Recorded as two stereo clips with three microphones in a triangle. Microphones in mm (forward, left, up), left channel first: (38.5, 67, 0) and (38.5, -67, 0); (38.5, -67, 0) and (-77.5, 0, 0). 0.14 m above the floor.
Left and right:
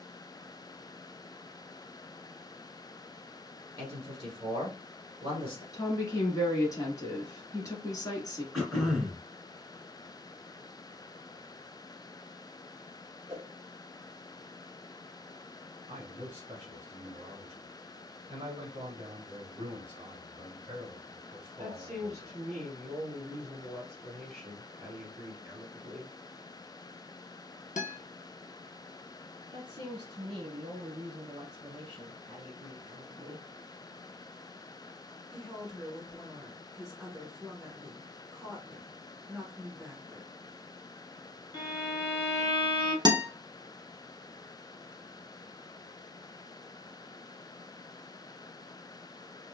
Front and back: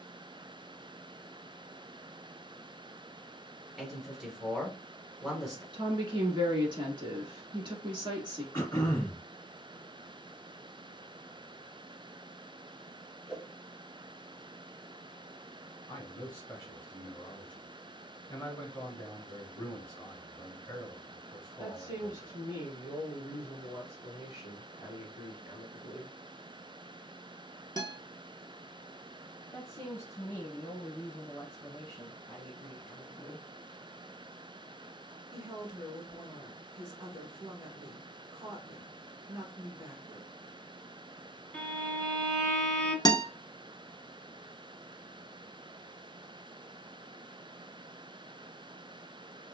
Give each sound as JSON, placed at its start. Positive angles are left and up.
{"t": 3.8, "sound": "a man speaking", "azimuth_deg": -120, "distance_m": 1.2}
{"t": 5.7, "sound": "a woman speaking", "azimuth_deg": 135, "distance_m": 1.3}
{"t": 8.5, "sound": "throat clearing", "azimuth_deg": 0, "distance_m": 1.6}
{"t": 13.3, "sound": "a whoosh", "azimuth_deg": -130, "distance_m": 0.8}
{"t": 15.9, "sound": "a man speaking", "azimuth_deg": -85, "distance_m": 1.3}
{"t": 21.6, "sound": "a woman speaking", "azimuth_deg": -175, "distance_m": 1.8}
{"t": 27.8, "sound": "a guitar", "azimuth_deg": 95, "distance_m": 0.7}
{"t": 29.5, "sound": "a woman speaking", "azimuth_deg": -80, "distance_m": 1.7}
{"t": 35.3, "sound": "a woman speaking", "azimuth_deg": 180, "distance_m": 1.9}
{"t": 41.5, "sound": "a violin", "azimuth_deg": 45, "distance_m": 1.3}
{"t": 43.0, "sound": "a guitar", "azimuth_deg": -65, "distance_m": 0.6}